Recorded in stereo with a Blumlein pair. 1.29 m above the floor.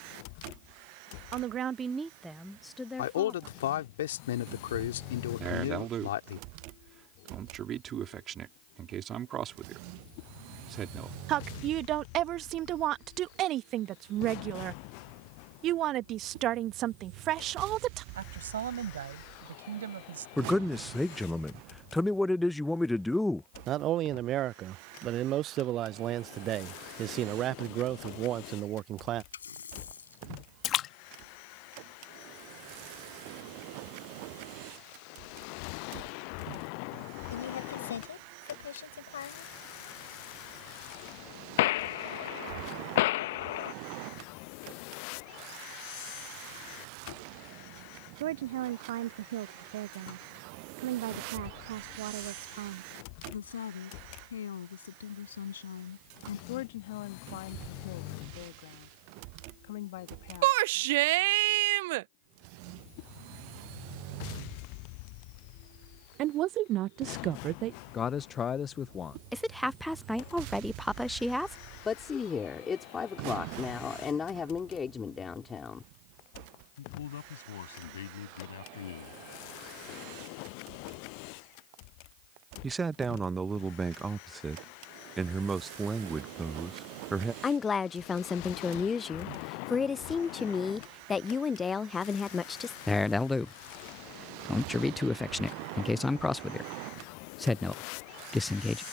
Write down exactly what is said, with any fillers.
On the ground beneath them stood their I father. ordered the five best men of the cruise into a there, canoe lightly. Don't you be too affectionate, in case I'm cross with you. Said no. Huck, you don't ever seem to want to do anything that's regular. You want to be starting something fresh all the time. After Solomon died, the kingdom of his... For goodness sake, gentlemen, tell me what it is you want me to do. Not only in America, but in most civilized lands today, has seen a rapid growth of warmth in the working class. George and Helen climbed the hill to the fairground, coming by the path past Waterworks Farm. The Sabbath, pale with September sunshine, and George and Helen climbed the hill to the fairground, coming by the path. For shame! And was it not discovered that God has tried us with wine? Is it half past nine already, Papa? She has. Let's see here. It's five o'clock now, and I have an engagement downtown. He pulled up his horse and bade me good afternoon. He sat down on the little bank opposite, in her most languid pose, her head... I'm glad you found something to amuse you, for it has seemed to me that you and Dale haven't had much to... There, that'll do. Don't you be too affectionate, in case I'm cross with you. Said no. Disengage.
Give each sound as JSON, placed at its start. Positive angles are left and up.
{"t": 1.3, "sound": "a woman speaking", "azimuth_deg": -35}
{"t": 3.0, "sound": "a man speaking", "azimuth_deg": 60}
{"t": 5.4, "sound": "a man speaking", "azimuth_deg": -30}
{"t": 11.3, "sound": "a woman speaking", "azimuth_deg": -35}
{"t": 18.1, "sound": "a woman speaking", "azimuth_deg": -65}
{"t": 20.4, "sound": "a man speaking", "azimuth_deg": 5}
{"t": 23.7, "sound": "a man speaking", "azimuth_deg": -35}
{"t": 29.3, "sound": "a running tap", "azimuth_deg": 70}
{"t": 30.6, "sound": "a splash", "azimuth_deg": 30}
{"t": 37.3, "sound": "a woman speaking", "azimuth_deg": 65}
{"t": 41.6, "sound": "a gunshot", "azimuth_deg": 55}
{"t": 48.2, "sound": "a woman speaking", "azimuth_deg": -55}
{"t": 53.3, "sound": "a woman speaking", "azimuth_deg": 65}
{"t": 56.5, "sound": "a woman speaking", "azimuth_deg": 55}
{"t": 60.4, "sound": "a shout", "azimuth_deg": -50}
{"t": 66.2, "sound": "a woman speaking", "azimuth_deg": -35}
{"t": 67.9, "sound": "a man speaking", "azimuth_deg": 20}
{"t": 69.3, "sound": "a woman speaking", "azimuth_deg": 0}
{"t": 71.8, "sound": "a woman speaking", "azimuth_deg": 20}
{"t": 76.8, "sound": "a man speaking", "azimuth_deg": 60}
{"t": 82.6, "sound": "a man speaking", "azimuth_deg": -15}
{"t": 87.4, "sound": "a woman speaking", "azimuth_deg": 15}
{"t": 92.9, "sound": "a man speaking", "azimuth_deg": 10}